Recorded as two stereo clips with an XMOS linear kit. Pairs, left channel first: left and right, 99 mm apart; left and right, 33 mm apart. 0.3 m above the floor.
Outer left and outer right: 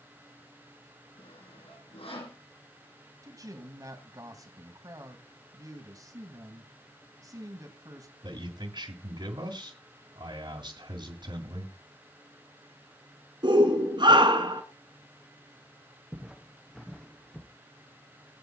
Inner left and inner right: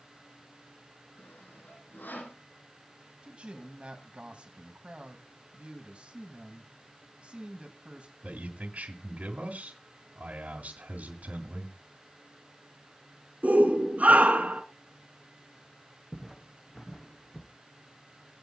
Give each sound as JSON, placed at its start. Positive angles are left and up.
{"t": 1.2, "sound": "sawing", "side_deg": 75, "distance_m": 7.5}
{"t": 3.2, "sound": "a man speaking", "side_deg": -35, "distance_m": 2.5}
{"t": 8.2, "sound": "a man speaking", "side_deg": -50, "distance_m": 2.5}
{"t": 13.4, "sound": "a shout", "side_deg": -50, "distance_m": 3.0}
{"t": 16.1, "sound": "footsteps", "side_deg": -10, "distance_m": 2.5}